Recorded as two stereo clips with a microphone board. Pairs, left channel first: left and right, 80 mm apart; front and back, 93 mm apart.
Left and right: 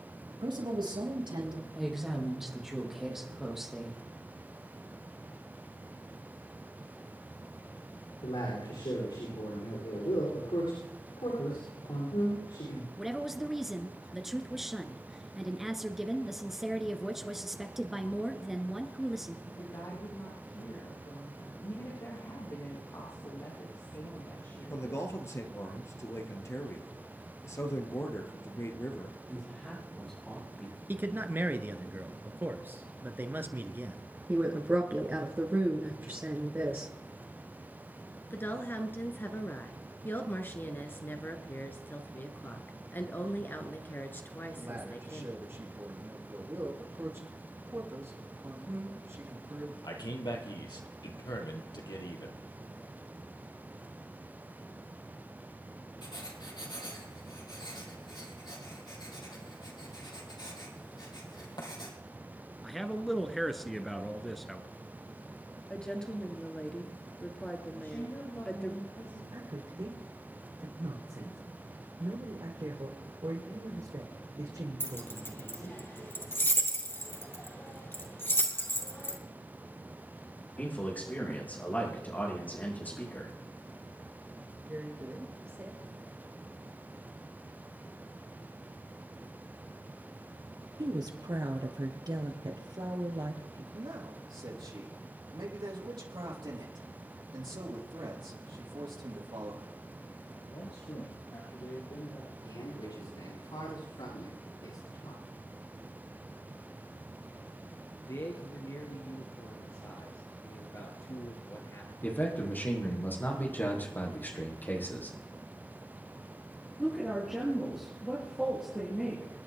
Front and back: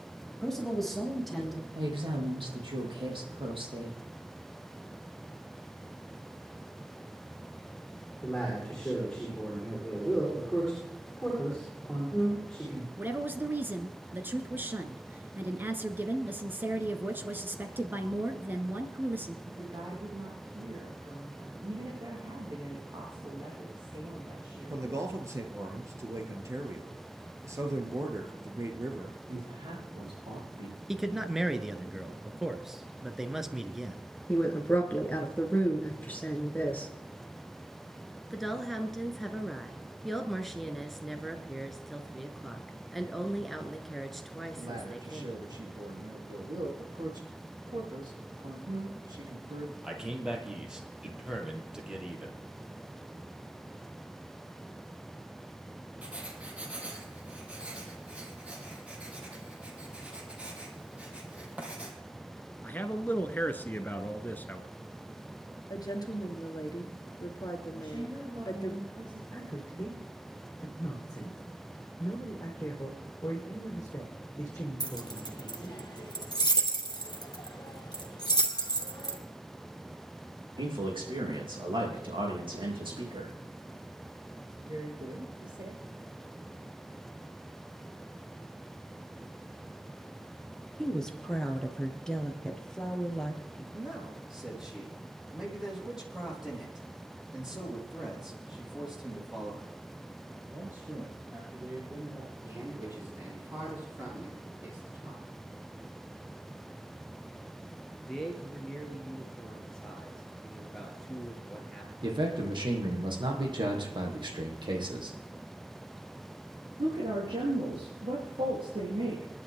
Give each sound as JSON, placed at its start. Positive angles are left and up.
{"t": 0.3, "sound": "a man speaking", "azimuth_deg": -85, "distance_m": 5.5}
{"t": 1.8, "sound": "a woman speaking", "azimuth_deg": -175, "distance_m": 4.5}
{"t": 8.2, "sound": "a man speaking", "azimuth_deg": 85, "distance_m": 8.0}
{"t": 13.0, "sound": "a woman speaking", "azimuth_deg": -170, "distance_m": 1.4}
{"t": 19.5, "sound": "a woman speaking", "azimuth_deg": 135, "distance_m": 6.0}
{"t": 24.7, "sound": "a man speaking", "azimuth_deg": 135, "distance_m": 2.0}
{"t": 29.3, "sound": "a man speaking", "azimuth_deg": 175, "distance_m": 8.0}
{"t": 30.9, "sound": "a man speaking", "azimuth_deg": -100, "distance_m": 1.2}
{"t": 34.3, "sound": "a woman speaking", "azimuth_deg": -55, "distance_m": 1.4}
{"t": 38.3, "sound": "a woman speaking", "azimuth_deg": 90, "distance_m": 1.5}
{"t": 44.6, "sound": "a man speaking", "azimuth_deg": -145, "distance_m": 6.0}
{"t": 49.8, "sound": "a man speaking", "azimuth_deg": 100, "distance_m": 3.0}
{"t": 56.0, "sound": "writing", "azimuth_deg": 105, "distance_m": 3.5}
{"t": 62.6, "sound": "a man speaking", "azimuth_deg": 5, "distance_m": 1.1}
{"t": 65.7, "sound": "a woman speaking", "azimuth_deg": 15, "distance_m": 2.5}
{"t": 67.8, "sound": "a woman speaking", "azimuth_deg": 140, "distance_m": 8.5}
{"t": 69.3, "sound": "a man speaking", "azimuth_deg": -60, "distance_m": 3.5}
{"t": 74.8, "sound": "keys jangling", "azimuth_deg": 35, "distance_m": 2.5}
{"t": 80.6, "sound": "a man speaking", "azimuth_deg": 160, "distance_m": 6.0}
{"t": 84.6, "sound": "a woman speaking", "azimuth_deg": -145, "distance_m": 5.0}
{"t": 90.8, "sound": "a woman speaking", "azimuth_deg": -85, "distance_m": 2.5}
{"t": 93.7, "sound": "a man speaking", "azimuth_deg": -95, "distance_m": 4.5}
{"t": 100.5, "sound": "a man speaking", "azimuth_deg": 115, "distance_m": 3.5}
{"t": 102.4, "sound": "a man speaking", "azimuth_deg": 115, "distance_m": 9.5}
{"t": 108.1, "sound": "a man speaking", "azimuth_deg": 85, "distance_m": 2.5}
{"t": 112.0, "sound": "a man speaking", "azimuth_deg": 155, "distance_m": 3.5}
{"t": 116.8, "sound": "a woman speaking", "azimuth_deg": -175, "distance_m": 6.0}